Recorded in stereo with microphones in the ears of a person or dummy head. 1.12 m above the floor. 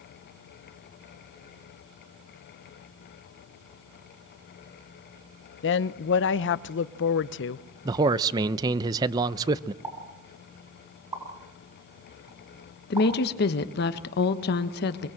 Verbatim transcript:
Then what I have to look forward to? The horse maintained his headlong swiftness. The Major's visit left old John Sedley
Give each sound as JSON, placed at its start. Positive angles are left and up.
{"t": 5.6, "sound": "a woman speaking", "side_deg": 55, "distance_m": 0.7}
{"t": 7.8, "sound": "a man speaking", "side_deg": -25, "distance_m": 0.6}
{"t": 9.8, "sound": "a pop", "side_deg": -20, "distance_m": 5.5}
{"t": 12.9, "sound": "a woman speaking", "side_deg": 50, "distance_m": 1.3}